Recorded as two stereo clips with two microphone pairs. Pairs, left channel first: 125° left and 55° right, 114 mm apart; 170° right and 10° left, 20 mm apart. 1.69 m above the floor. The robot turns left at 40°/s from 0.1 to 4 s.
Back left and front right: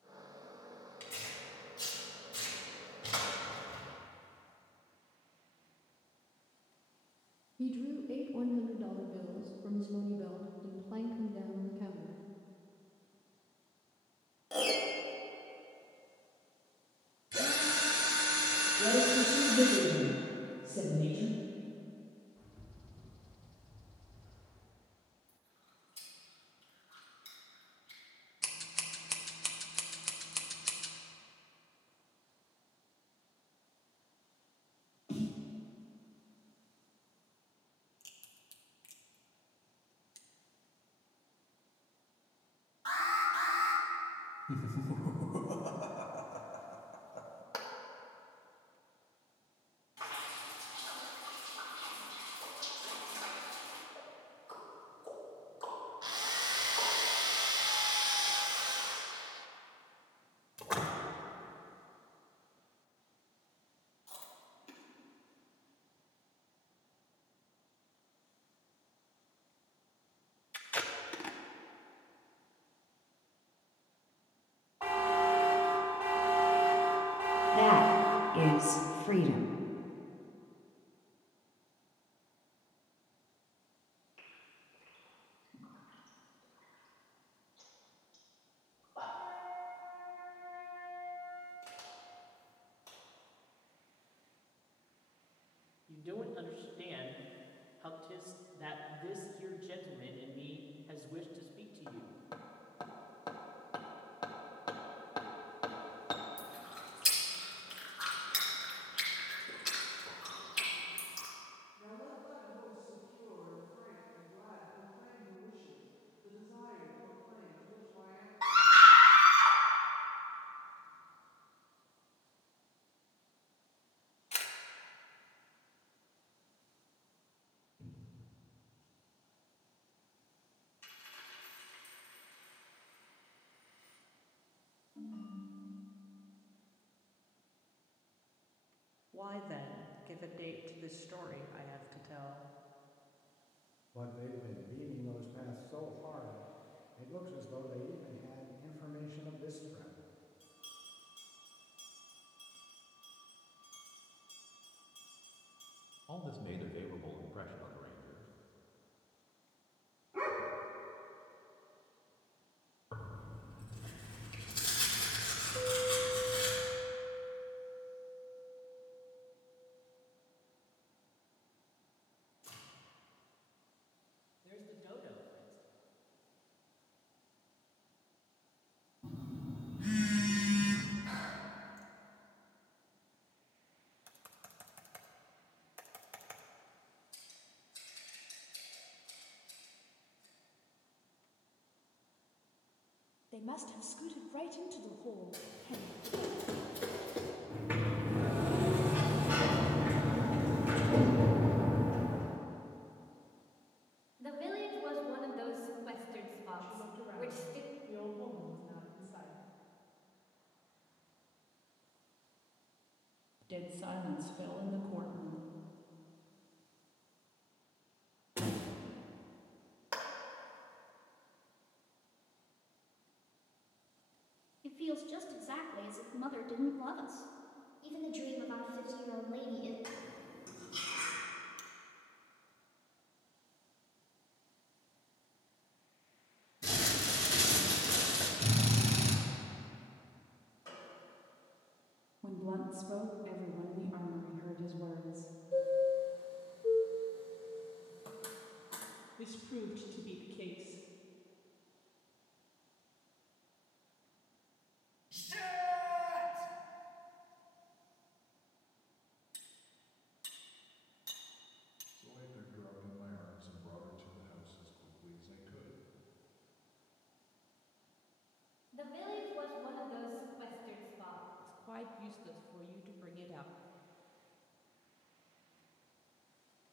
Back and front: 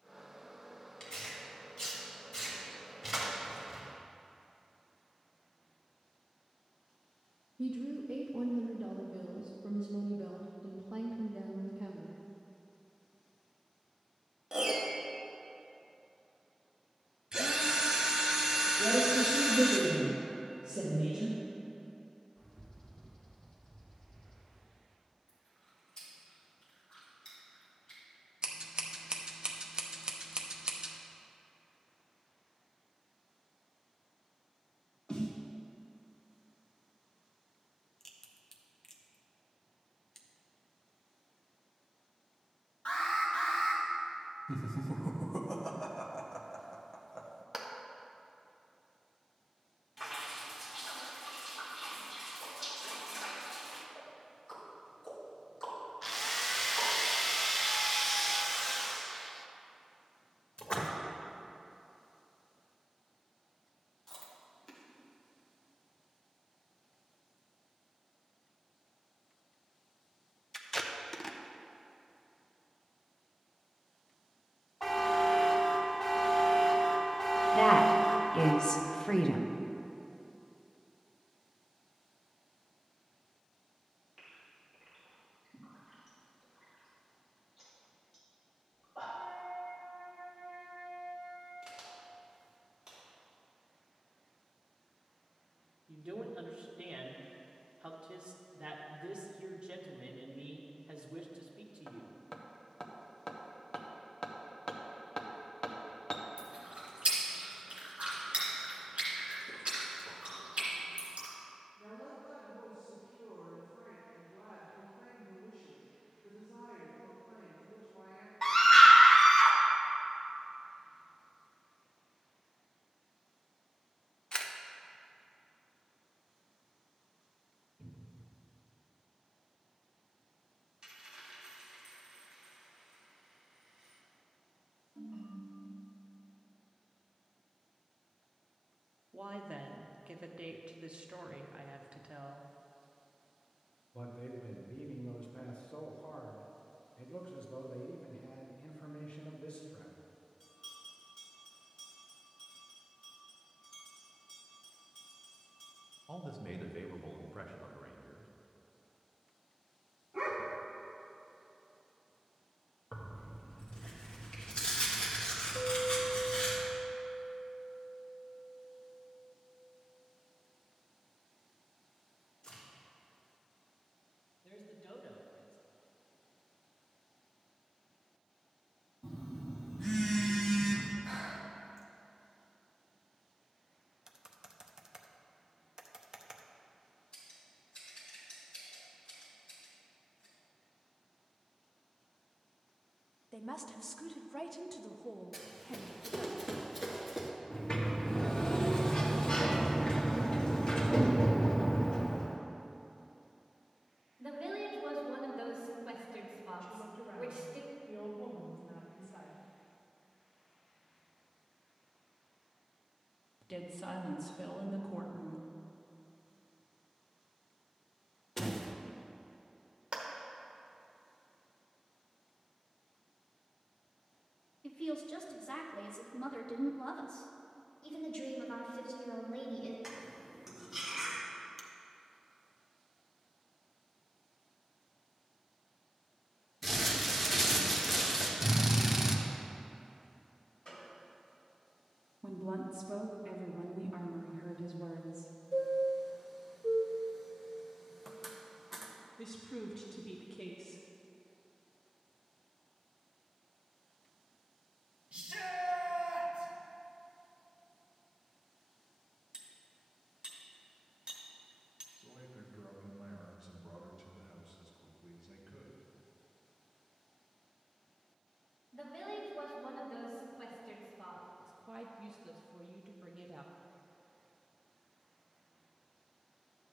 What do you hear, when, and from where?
1.0 s tearing paper: 170° right, 1.9 m; by 3.9 s 75° left, 1.9 m
7.6 s a woman speaking: 30° left, 0.8 m
14.5 s a piano: 35° left, 1.2 m
17.3 s a drill: 15° right, 1.4 m
18.8 s a woman speaking: 60° left, 1.9 m
22.4 s a bird: 160° right, 1.5 m
25.3 s chewing: 140° left, 3 m
28.4 s scissors: 35° left, 0.8 m
35.1 s a snare drum: 145° left, 1.1 m
38.0 s a crack: 150° left, 0.8 m
42.9 s an alarm: 170° left, 2.5 m
44.5 s laughter: 115° left, 1.1 m
47.5 s a clap: 80° left, 0.9 m
50.0 s dripping: 75° right, 1.3 m
54.0 s ticking: 145° left, 2.5 m
56.0 s a drill: 90° right, 0.5 m
60.6 s a splash: 140° right, 1.3 m
64.1 s chewing: 120° left, 1.4 m
70.5 s tape being pulled: 170° left, 0.6 m
74.8 s a buzzer: 100° right, 1.5 m
77.5 s a woman speaking: 130° left, 0.8 m
84.2 s a gasp: 95° left, 3.5 m
89.2 s a flute: 75° left, 2.5 m
91.6 s a crack: 65° left, 3 m
95.9 s a man speaking: 25° left, 1.1 m
101.9 s hammering: 160° left, 0.7 m
106.4 s chewing: 35° left, 2.5 m
111.8 s a woman speaking: 145° left, 3 m
118.4 s a scream: 100° right, 0.9 m
124.3 s a camera shutter: 140° left, 0.6 m
127.8 s a cupboard door: 60° left, 2.5 m
130.8 s a dropped coin: 55° left, 2.5 m
134.9 s a ringtone: 55° left, 2.0 m
139.1 s a woman speaking: 10° left, 0.8 m
143.9 s a man speaking: 175° right, 1.2 m
150.4 s a bell: 135° left, 2.5 m
156.1 s a man speaking: 90° left, 0.8 m
160.1 s a dog barking: 15° left, 1.2 m
162.9 s tearing paper: 165° left, 1.6 m
165.6 s a clink: 125° right, 1.1 m
172.4 s a crack: 155° left, 2.5 m
174.4 s a man speaking: 175° right, 1.1 m
179.0 s a phone buzzing: 175° right, 1.6 m
181.0 s breathing: 45° left, 1.1 m
184.1 s typing on a keyboard: straight ahead, 0.6 m
187.1 s scissors: 170° left, 3 m
193.3 s a woman speaking: 110° left, 0.6 m
195.3 s running footsteps: 115° left, 2 m; by 197.3 s 70° left, 1.6 m
197.5 s a sliding door: 125° right, 1.0 m
204.2 s a woman speaking: 40° left, 1.9 m
206.6 s a woman speaking: 160° left, 2.5 m
213.4 s a woman speaking: 95° right, 0.8 m
218.4 s a door slam: 110° right, 0.8 m
219.9 s a clap: 20° left, 1.2 m
224.6 s a woman speaking: 145° left, 1.0 m
227.8 s a woman speaking: 160° left, 1.7 m
229.8 s cutlery clinking: 85° left, 1.6 m
231.6 s a finger snap: 90° right, 0.8 m
236.6 s crumpling: 115° left, 1.4 m
238.4 s a drill: 60° right, 0.8 m
240.7 s a gunshot: straight behind, 2 m
242.2 s a woman speaking: 45° right, 0.7 m
245.5 s a chime: 105° left, 1.0 m
249.2 s a woman speaking: 115° left, 0.7 m
255.1 s a shout: 30° left, 1.7 m
259.3 s cutlery clinking: 10° right, 1.2 m
262.0 s a man speaking: 85° left, 1.6 m
268.7 s a woman speaking: 140° left, 3 m
271.4 s a woman speaking: 40° left, 0.7 m